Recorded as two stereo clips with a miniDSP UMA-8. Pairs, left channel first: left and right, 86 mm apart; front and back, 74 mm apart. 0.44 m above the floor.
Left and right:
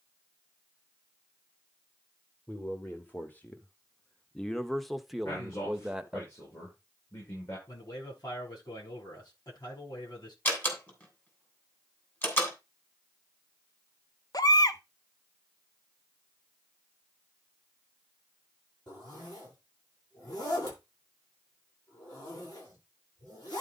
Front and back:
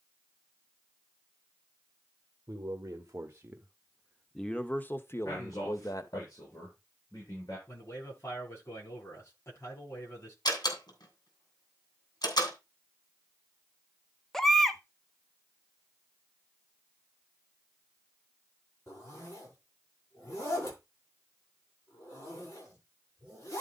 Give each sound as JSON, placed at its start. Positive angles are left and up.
{"t": 2.5, "sound": "a man speaking", "azimuth_deg": 155, "distance_m": 1.3}
{"t": 5.2, "sound": "a man speaking", "azimuth_deg": 45, "distance_m": 7.0}
{"t": 7.7, "sound": "a man speaking", "azimuth_deg": 55, "distance_m": 9.0}
{"t": 10.4, "sound": "a door slam", "azimuth_deg": 25, "distance_m": 3.0}
{"t": 14.3, "sound": "a baby crying", "azimuth_deg": 85, "distance_m": 0.8}
{"t": 18.9, "sound": "a zipper", "azimuth_deg": 50, "distance_m": 7.5}